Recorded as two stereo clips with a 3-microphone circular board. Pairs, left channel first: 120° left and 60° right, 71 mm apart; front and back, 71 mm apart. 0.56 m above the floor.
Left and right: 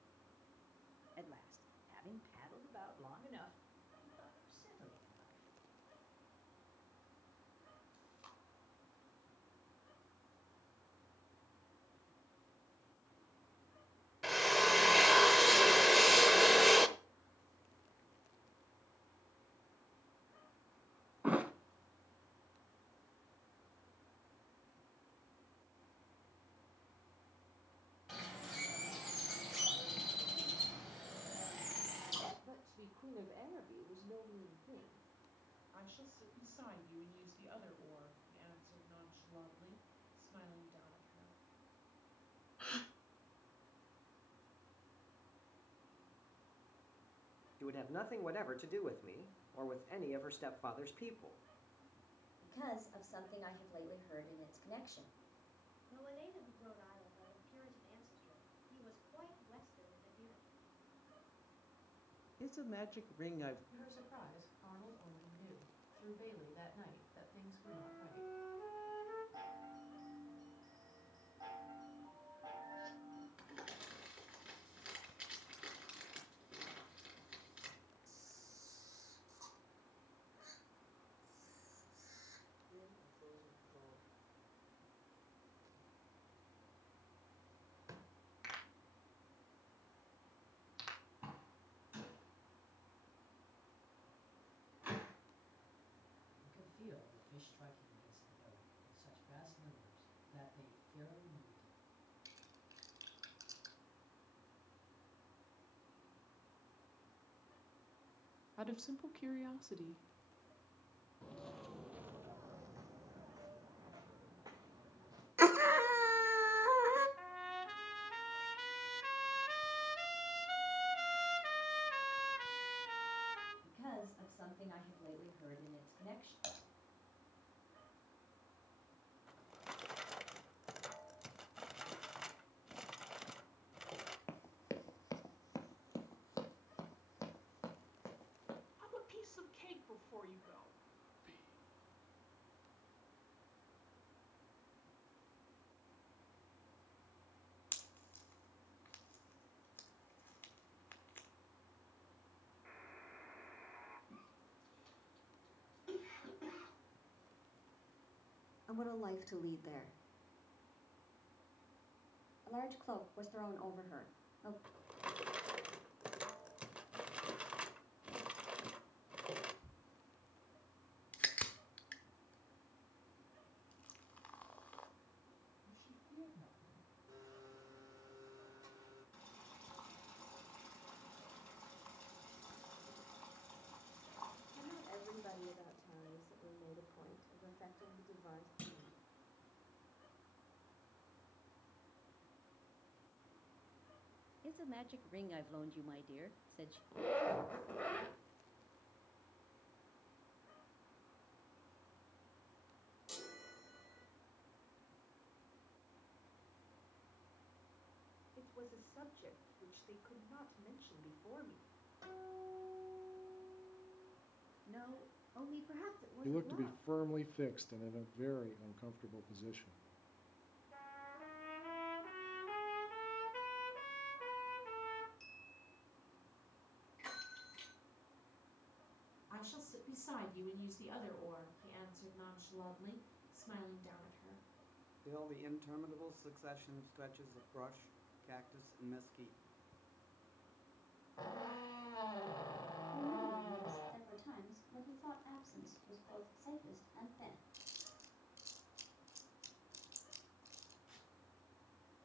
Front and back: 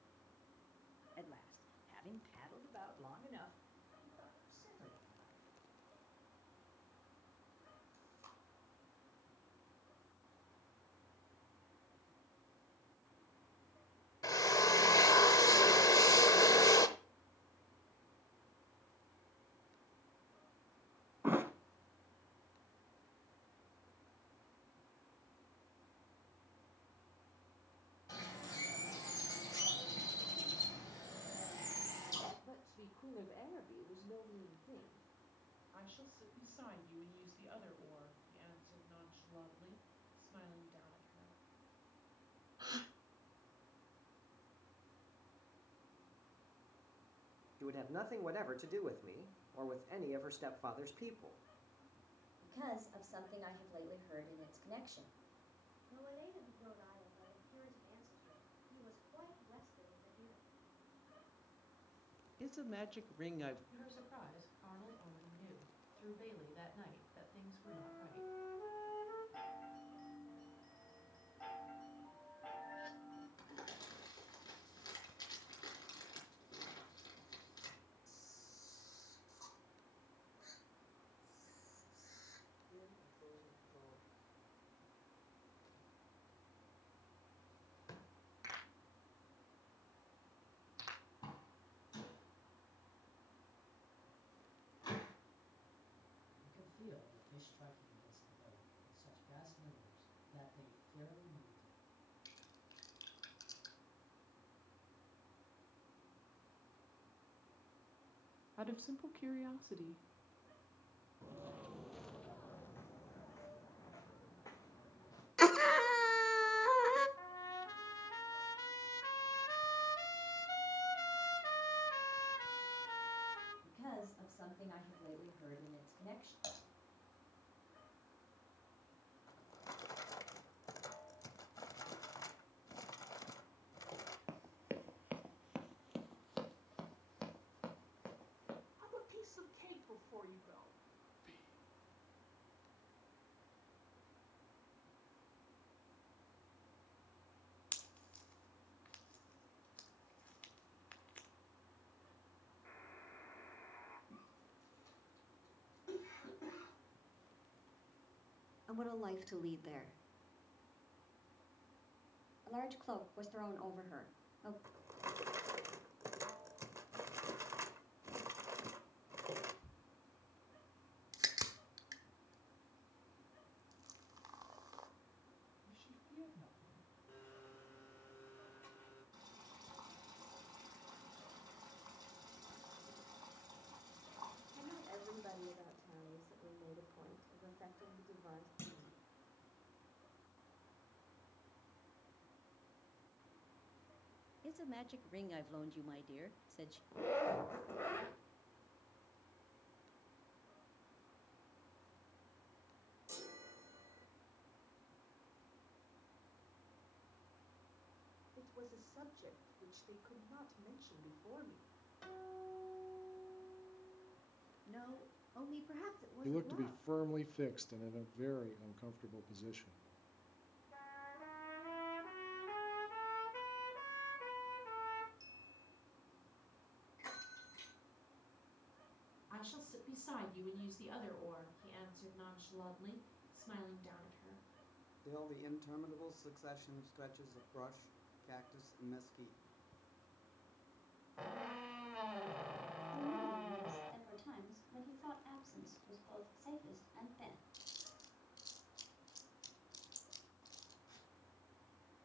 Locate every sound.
1.2 s a man speaking: 25° right, 0.9 m; by 5.5 s 135° right, 3 m
7.9 s chewing: 135° right, 1.9 m
14.2 s a drill: 30° left, 0.8 m
21.2 s a thud: 125° right, 0.8 m
28.1 s a bird: 25° left, 4 m
32.4 s a woman speaking: 35° right, 1.1 m
35.7 s a woman speaking: 115° right, 3.5 m
42.6 s a gasp: 165° right, 1.9 m
47.6 s a man speaking: 165° left, 1.1 m
52.4 s a woman speaking: 155° left, 2.5 m
55.9 s a woman speaking: 145° right, 2.5 m
62.4 s a woman speaking: 95° left, 0.8 m
63.7 s a woman speaking: 70° left, 3.5 m
67.7 s a flute: 35° left, 3.5 m
69.3 s a chime: 75° right, 3 m
73.4 s crumpling: 15° left, 4.5 m
78.1 s a camera shutter: 25° right, 2.5 m
82.7 s a drawer: 25° right, 1.3 m
88.4 s a pop: 145° right, 3.5 m
91.2 s a door slam: 5° left, 4.5 m
96.4 s a man speaking: 15° left, 5.5 m
102.2 s a crack: 25° right, 1.4 m
108.6 s a woman speaking: 135° right, 1.0 m
111.2 s footsteps: 175° left, 0.7 m; by 115.3 s 35° right, 2.5 m
115.4 s a scream: 80° right, 0.9 m
117.2 s a trumpet: 25° left, 0.9 m
123.6 s a woman speaking: 55° left, 4 m
126.4 s typing on a keyboard: 20° left, 2.5 m
129.3 s a drawer: 25° left, 0.6 m
134.3 s running footsteps: 165° left, 0.8 m; by 138.6 s 70° left, 2.5 m
138.8 s a woman speaking: 160° right, 2 m
141.2 s whispering: 75° right, 0.6 m
147.7 s a pop: 65° left, 1.4 m
152.7 s a buzzer: 35° left, 1.4 m
154.1 s a cough: 40° left, 4.5 m
158.7 s a woman speaking: 95° left, 1.2 m
162.5 s a woman speaking: 85° left, 1.6 m
164.6 s a drawer: 135° right, 0.6 m
169.6 s a thud: 10° left, 1.6 m
171.1 s a crack: 175° right, 0.9 m
175.7 s a woman speaking: 100° right, 4 m
177.1 s a blender: 55° right, 2.5 m
179.1 s boiling: 170° right, 4 m
184.6 s a woman speaking: 145° left, 1.9 m
188.6 s a clunk: 50° left, 1.2 m
194.4 s a woman speaking: 100° right, 0.7 m
196.9 s a zipper: 50° left, 1.8 m
203.1 s a chime: 145° right, 1.5 m
208.4 s a woman speaking: 175° left, 1.8 m
212.0 s a guitar: 85° right, 3 m
214.7 s a woman speaking: 75° right, 1.4 m
216.2 s a man speaking: 75° left, 0.6 m
220.7 s a trumpet: 50° left, 3.5 m
225.2 s a clink: 155° right, 1.8 m
227.0 s a bell: 40° left, 4 m
229.3 s a woman speaking: 70° left, 4.5 m
235.1 s a man speaking: 10° right, 1.0 m
241.2 s a squeak: 100° left, 1.3 m
242.9 s a woman speaking: 85° left, 5 m
247.5 s chewing: 10° right, 1.2 m
250.9 s tearing paper: 20° left, 5 m